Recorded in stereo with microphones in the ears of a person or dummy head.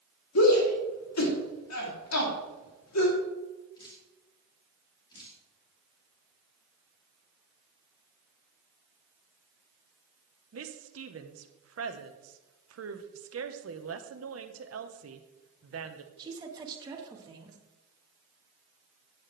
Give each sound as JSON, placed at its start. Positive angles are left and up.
{"t": 0.3, "sound": "a shout", "side_deg": 80, "distance_m": 3.5}
{"t": 3.8, "sound": "dripping", "side_deg": 20, "distance_m": 4.0}
{"t": 10.5, "sound": "a woman speaking", "side_deg": -70, "distance_m": 1.2}
{"t": 16.2, "sound": "a woman speaking", "side_deg": -25, "distance_m": 1.7}